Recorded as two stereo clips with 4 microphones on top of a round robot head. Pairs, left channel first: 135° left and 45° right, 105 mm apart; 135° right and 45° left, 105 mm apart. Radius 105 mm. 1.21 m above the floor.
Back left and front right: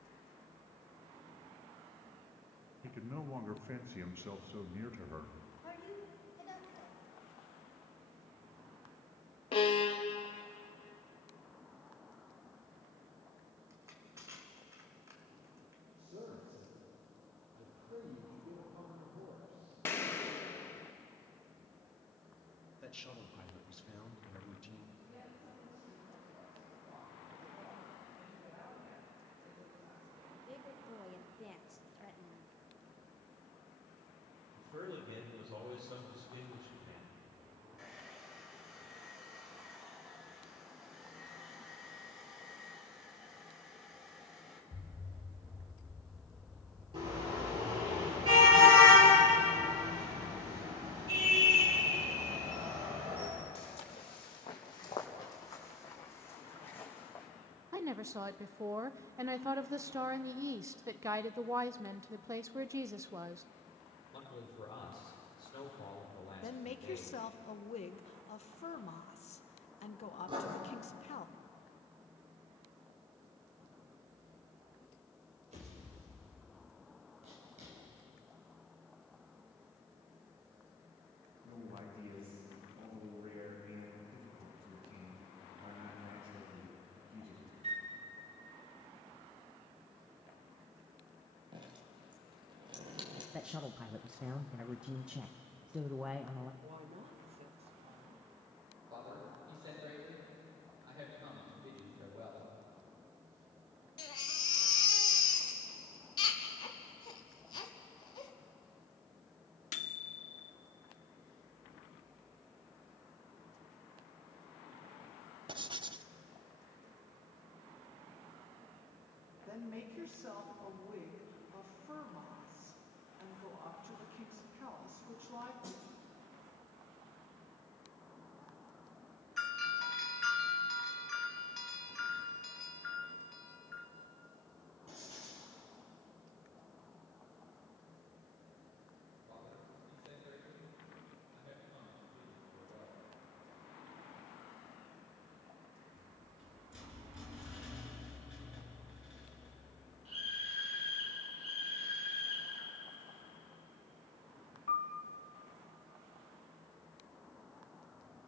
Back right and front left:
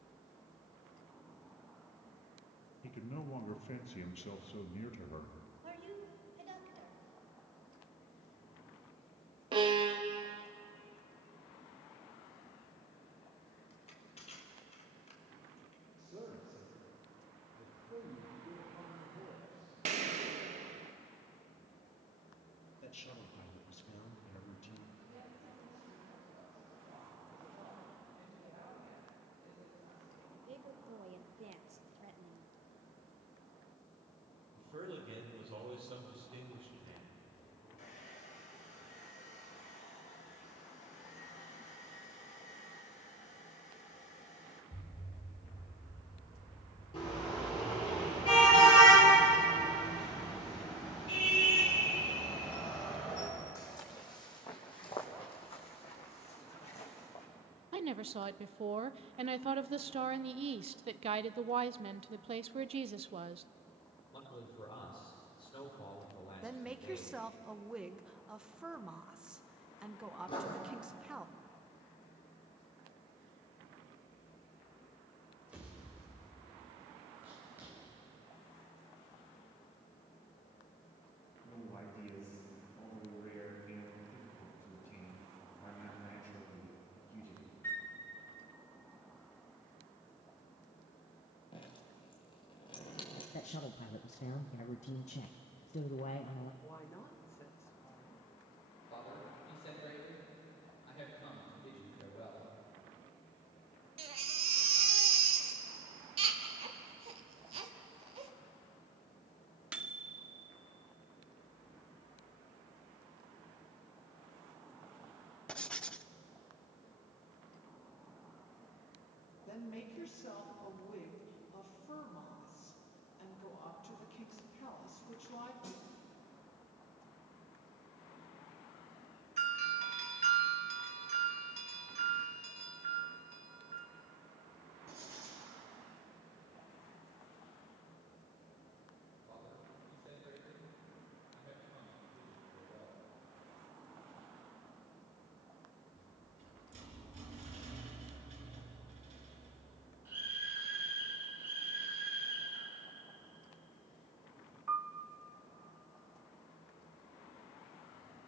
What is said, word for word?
He could no longer fancy himself so near to her. Are you Pinocchio? Sir, said the boy, I pray you to get upon your horse. That shuttle pilot was found and our routine. Yes, David Bowie next at noon. Ferligan was always some distinguished man. I never saw it before, and I thought of the star in the east that guided the wise men to the place where Jesus was. Luckily for us, snowfall of the last Then make days. yourself a wig of fir moss and go up to the king's palace. No ideas, although rare and difficult to attain, are not naturally repeated. That shuttle pilot was found in a routine check. Stowed away on a... Why not? Said Paul. Father, he said gravely, I have come to bid you farewell. Then make yourself a wig of fir moss and go up to the king's palace, which lies... Father, he said gravely, I have come to bid you farewell.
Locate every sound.
2.8 s a man speaking: 115° right, 1.1 m
5.6 s a woman speaking: 70° left, 2.5 m
9.5 s a violin: 90° left, 0.8 m
13.7 s crushing: 110° right, 2.0 m
16.0 s a man speaking: 10° right, 3 m
19.9 s an explosion: 60° left, 0.8 m
22.8 s a man speaking: 145° right, 2.0 m
25.0 s a woman speaking: 20° left, 8 m
30.3 s a woman speaking: 40° left, 1.4 m
34.5 s a man speaking: 5° left, 5 m
37.8 s a hair dryer: 135° right, 1.8 m
44.7 s an explosion: 165° right, 0.9 m
46.9 s a car horn: 90° right, 9.5 m
53.5 s footsteps: 165° left, 3 m; by 57.2 s 150° right, 4 m
57.7 s a woman speaking: 15° left, 0.6 m
64.1 s a man speaking: straight behind, 4 m
66.4 s a woman speaking: 130° left, 1.1 m
70.3 s writing: 90° right, 4 m
75.5 s a pop: 30° right, 6.5 m
77.2 s writing: 25° right, 7 m
81.4 s a man speaking: 70° right, 9.5 m
87.6 s a flute: 65° right, 2 m
91.5 s dripping: 90° right, 2.5 m
93.3 s a man speaking: 130° right, 0.7 m
96.6 s a woman speaking: 70° right, 2 m
98.9 s a man speaking: 100° right, 6 m
104.0 s a baby crying: 80° left, 1.1 m
109.7 s a microwave: 125° left, 0.5 m
115.5 s writing: 55° right, 0.6 m
119.5 s a woman speaking: 120° right, 3.5 m
125.6 s a snare drum: 115° right, 4.5 m
129.4 s a doorbell: 45° left, 2.5 m
134.9 s writing: 20° right, 8.5 m
139.3 s a man speaking: 15° right, 6 m
145.9 s a rattle: 35° left, 4 m
150.1 s a scream: 25° right, 5 m
154.7 s a piano: 115° left, 0.9 m